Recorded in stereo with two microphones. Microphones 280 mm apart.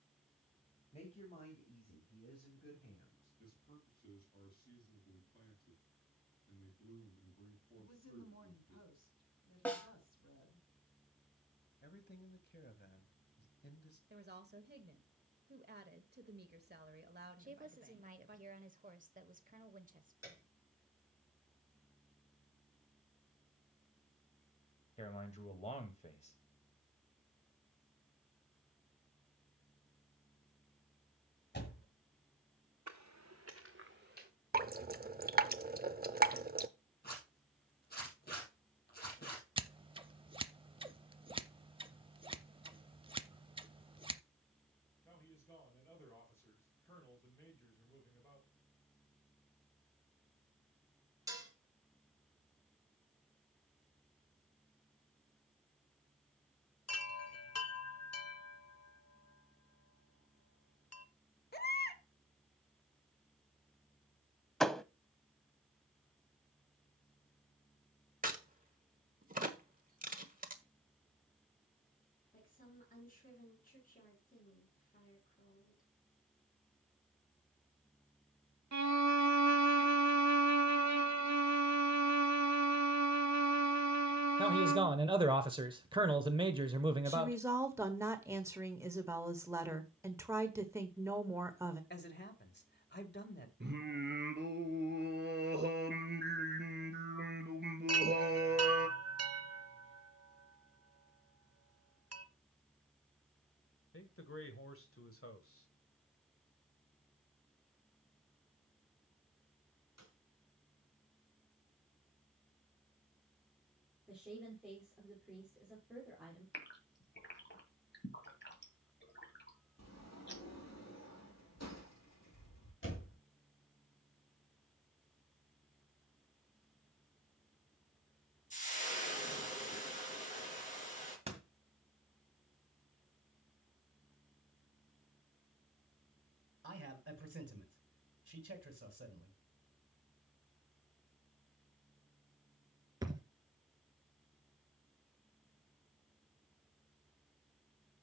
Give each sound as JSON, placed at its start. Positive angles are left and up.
{"t": 0.9, "sound": "a woman speaking", "side_deg": 25, "distance_m": 2.5}
{"t": 3.4, "sound": "a man speaking", "side_deg": 20, "distance_m": 8.5}
{"t": 7.8, "sound": "a woman speaking", "side_deg": 65, "distance_m": 3.5}
{"t": 9.7, "sound": "a snare drum", "side_deg": 5, "distance_m": 1.5}
{"t": 11.8, "sound": "a man speaking", "side_deg": 35, "distance_m": 1.7}
{"t": 14.1, "sound": "a woman speaking", "side_deg": -35, "distance_m": 1.6}
{"t": 17.4, "sound": "a woman speaking", "side_deg": -30, "distance_m": 1.1}
{"t": 20.2, "sound": "a piano", "side_deg": -10, "distance_m": 4.5}
{"t": 25.0, "sound": "a man speaking", "side_deg": 25, "distance_m": 1.7}
{"t": 31.5, "sound": "a door slam", "side_deg": 35, "distance_m": 2.0}
{"t": 32.9, "sound": "footsteps", "side_deg": -75, "distance_m": 1.3}
{"t": 34.5, "sound": "dripping", "side_deg": -35, "distance_m": 0.6}
{"t": 37.0, "sound": "a zipper", "side_deg": 35, "distance_m": 4.0}
{"t": 39.6, "sound": "scissors", "side_deg": -20, "distance_m": 0.6}
{"t": 45.0, "sound": "a man speaking", "side_deg": 10, "distance_m": 6.5}
{"t": 51.3, "sound": "dishes clattering", "side_deg": -10, "distance_m": 2.5}
{"t": 56.9, "sound": "a chime", "side_deg": 60, "distance_m": 0.8}
{"t": 61.5, "sound": "a baby crying", "side_deg": 35, "distance_m": 1.1}
{"t": 64.6, "sound": "a thud", "side_deg": 0, "distance_m": 0.6}
{"t": 68.2, "sound": "a crack", "side_deg": -30, "distance_m": 1.3}
{"t": 72.3, "sound": "a woman speaking", "side_deg": 30, "distance_m": 5.5}
{"t": 78.7, "sound": "a violin", "side_deg": -75, "distance_m": 0.7}
{"t": 84.4, "sound": "a man speaking", "side_deg": -15, "distance_m": 1.1}
{"t": 87.0, "sound": "a woman speaking", "side_deg": -10, "distance_m": 1.3}
{"t": 91.9, "sound": "a man speaking", "side_deg": 40, "distance_m": 2.0}
{"t": 93.6, "sound": "singing", "side_deg": -40, "distance_m": 1.5}
{"t": 97.9, "sound": "a chime", "side_deg": -60, "distance_m": 0.8}
{"t": 103.9, "sound": "a man speaking", "side_deg": 50, "distance_m": 1.3}
{"t": 110.0, "sound": "a snare drum", "side_deg": 65, "distance_m": 4.0}
{"t": 114.1, "sound": "a woman speaking", "side_deg": -5, "distance_m": 6.5}
{"t": 116.5, "sound": "a gasp", "side_deg": 40, "distance_m": 2.0}
{"t": 119.8, "sound": "a sliding door", "side_deg": 65, "distance_m": 4.0}
{"t": 122.8, "sound": "a door slam", "side_deg": 45, "distance_m": 3.0}
{"t": 128.5, "sound": "frying", "side_deg": 25, "distance_m": 3.5}
{"t": 131.3, "sound": "a door slam", "side_deg": -25, "distance_m": 1.8}
{"t": 136.6, "sound": "a man speaking", "side_deg": -40, "distance_m": 2.0}
{"t": 143.0, "sound": "a thud", "side_deg": -15, "distance_m": 1.3}